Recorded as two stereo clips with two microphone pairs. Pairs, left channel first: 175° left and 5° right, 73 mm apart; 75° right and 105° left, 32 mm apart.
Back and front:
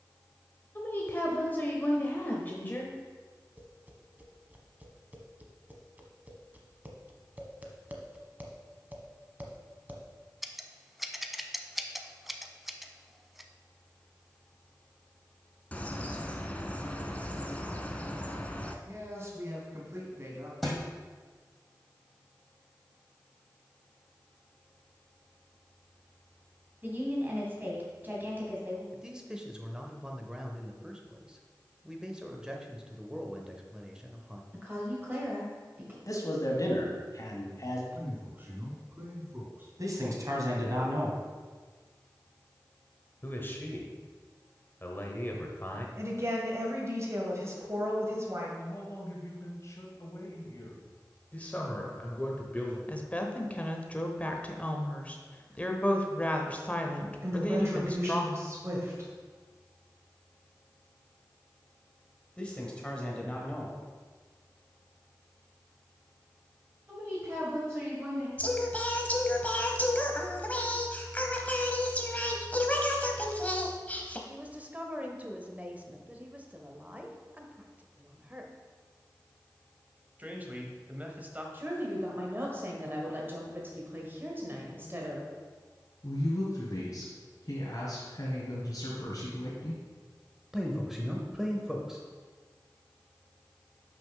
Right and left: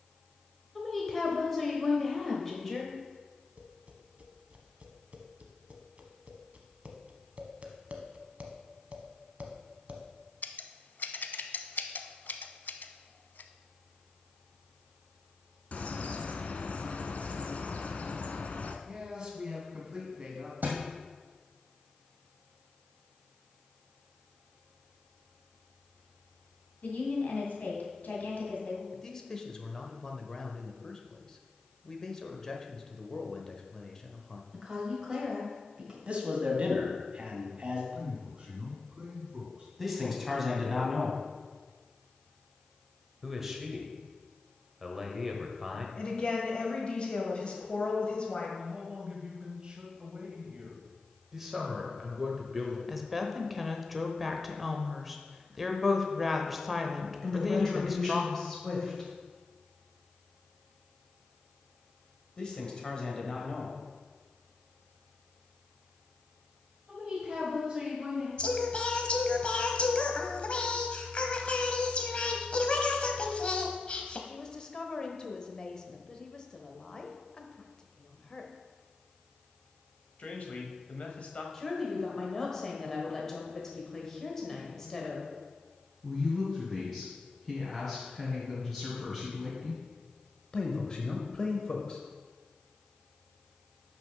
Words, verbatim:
How many tabloons are you going to have, Ginger? Yes, we have complete data. The Union and its fate, gigantic as they If these fishes were not upon the ground in the first place, we base our objections to the whirlwind explanation upon. I call you Clara. Because This was their dinner, and as Plenty of books, you know? Plenty of books. These things Tarzan did not know. Who is she? A lady of her kind? And again, every detail of his quarrel with his wife. Now, how long have you been shut away in here? This summer, I'm going to build a... As Beth and Kenneth drove back to Elmhurst, they were both rather silent, and for the they had been strong. Swift. These things Tarzan did not know. How many tabloons are you going to have? Jingle bells, jingle bells, jingle all the way. Oh, what fun it is to ride in a one-horse open sleigh. He was discovering to his amazement that he was still alive and practically unhurt. Strangely, the Mephistopheles... Surely you got my note saying that I would let John Kritsky play here tonight instead of... Well, he looked through these. He asked any of them to serve for a sheet lately. Plain folks, you know? Plain folks.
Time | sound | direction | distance
0.8 | a woman speaking | 145° right | 0.9 m
3.6 | tapping | 65° left | 1.0 m
10.4 | scissors | 90° right | 0.5 m
15.7 | a bird | 110° right | 0.7 m
18.9 | a man speaking | 45° left | 2 m
20.6 | a thud | 85° left | 1.9 m
26.8 | a woman speaking | 60° right | 2 m
28.9 | a man speaking | 60° right | 0.9 m
34.5 | a woman speaking | 45° left | 1.8 m
36.1 | a man speaking | 150° left | 1.7 m
37.9 | a man speaking | 55° left | 3 m
39.8 | a man speaking | 25° left | 2 m
43.2 | a man speaking | straight behind | 1.2 m
46.0 | a woman speaking | 30° right | 1.7 m
48.6 | a man speaking | 155° left | 1.7 m
51.3 | a man speaking | 165° left | 1.0 m
52.9 | a woman speaking | 170° right | 0.8 m
57.2 | a woman speaking | 5° right | 1.8 m
62.4 | a man speaking | 115° right | 1.4 m
66.9 | a woman speaking | 45° left | 1.8 m
68.4 | singing | 115° right | 0.9 m
74.3 | a woman speaking | 45° right | 0.9 m
80.2 | a man speaking | 60° right | 1.3 m
81.5 | a woman speaking | 10° right | 1.5 m
86.0 | a woman speaking | 150° right | 2 m
90.5 | a man speaking | 80° right | 0.9 m